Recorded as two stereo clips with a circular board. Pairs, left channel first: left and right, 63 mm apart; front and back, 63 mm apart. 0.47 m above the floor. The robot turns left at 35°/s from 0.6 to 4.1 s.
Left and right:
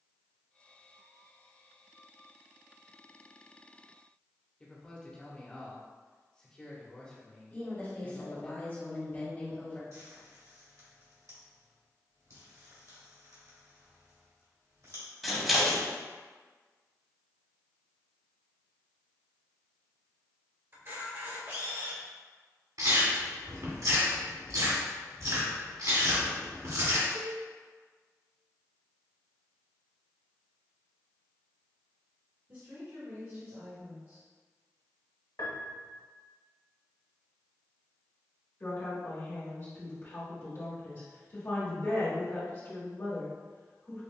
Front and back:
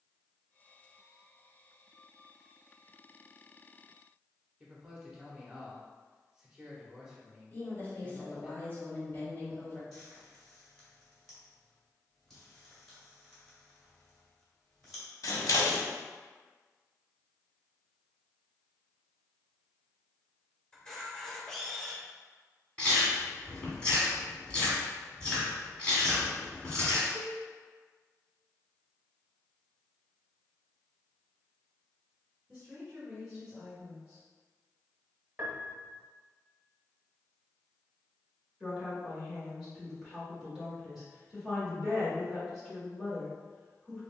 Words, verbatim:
Being the face of the wise woman bending over The stranger raised his eyebrows. Struck out my hands through the palpable darkness to find the bed without disturbing mother, who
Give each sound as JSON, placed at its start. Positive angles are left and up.
{"t": 4.6, "sound": "a man speaking", "azimuth_deg": 120, "distance_m": 1.0}
{"t": 7.5, "sound": "a woman speaking", "azimuth_deg": 45, "distance_m": 1.7}
{"t": 9.9, "sound": "frying", "azimuth_deg": -85, "distance_m": 1.9}
{"t": 15.2, "sound": "scissors", "azimuth_deg": 0, "distance_m": 1.1}
{"t": 20.7, "sound": "a camera shutter", "azimuth_deg": -70, "distance_m": 2.0}
{"t": 22.8, "sound": "chewing", "azimuth_deg": -75, "distance_m": 1.5}
{"t": 27.1, "sound": "a cowbell", "azimuth_deg": -70, "distance_m": 1.4}
{"t": 32.5, "sound": "a woman speaking", "azimuth_deg": -110, "distance_m": 1.7}
{"t": 35.4, "sound": "a piano", "azimuth_deg": 115, "distance_m": 0.8}
{"t": 38.6, "sound": "a woman speaking", "azimuth_deg": 95, "distance_m": 1.5}